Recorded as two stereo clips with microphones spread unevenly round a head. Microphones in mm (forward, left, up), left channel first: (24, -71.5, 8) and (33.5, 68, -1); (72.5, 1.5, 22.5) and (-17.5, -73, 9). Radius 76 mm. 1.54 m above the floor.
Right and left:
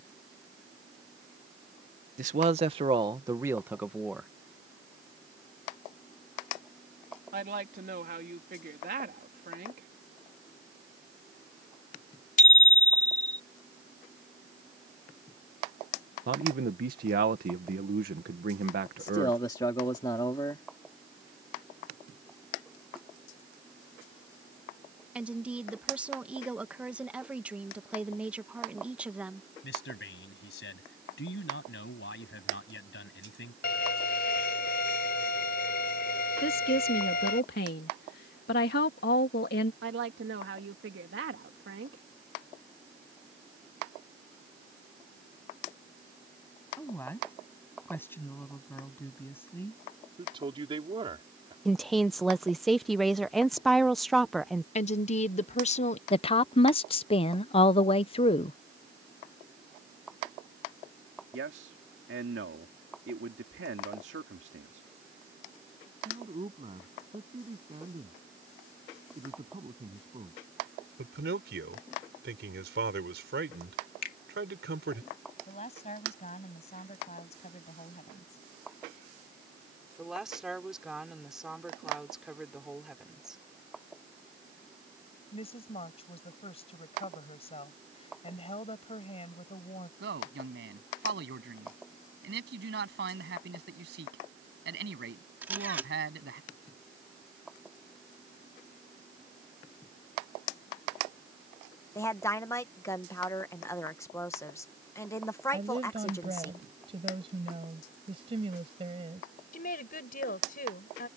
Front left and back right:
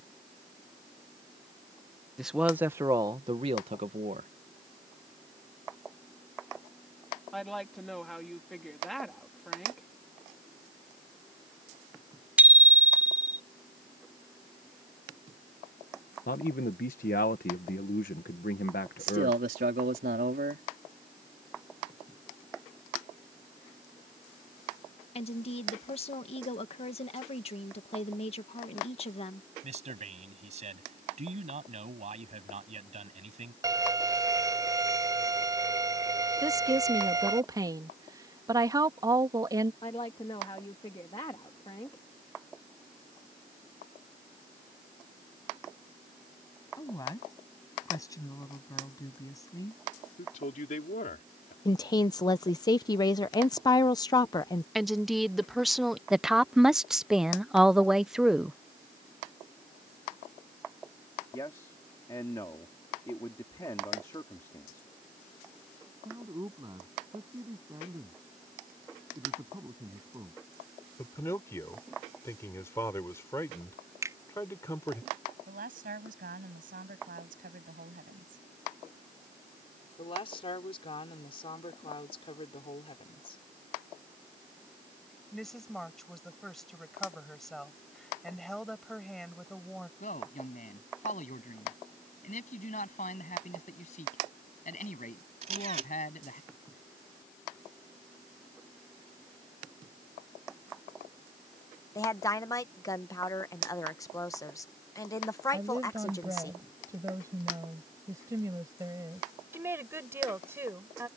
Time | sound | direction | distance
2.2 | a man speaking | 130° left | ?
7.3 | a woman speaking | 130° left | ?
12.4 | a bicycle bell | 60° right | ?
16.3 | a man speaking | 70° left | ?
19.0 | a man speaking | 160° right | ?
25.1 | a woman speaking | 5° left | ?
29.6 | a man speaking | 115° right | ?
33.6 | a violin | 80° right | ?
36.4 | a woman speaking | 80° right | ?
39.8 | a woman speaking | 105° left | ?
46.8 | a woman speaking | 20° right | ?
50.2 | a man speaking | 30° left | ?
51.6 | a woman speaking | 5° right | ?
54.8 | a woman speaking | 50° right | ?
56.1 | a woman speaking | 50° right | ?
61.3 | a man speaking | 110° left | ?
66.0 | a man speaking | 145° left | ?
71.0 | a man speaking | 115° left | ?
74.0 | a finger snap | 75° right | ?
75.5 | a woman speaking | 145° right | ?
80.0 | a woman speaking | straight ahead | ?
85.3 | a woman speaking | 45° right | ?
90.0 | a man speaking | 85° left | ?
95.4 | a camera shutter | 165° left | ?
102.0 | a woman speaking | 25° right | ?
105.5 | a woman speaking | 145° left | ?
109.5 | a woman speaking | 70° right | ?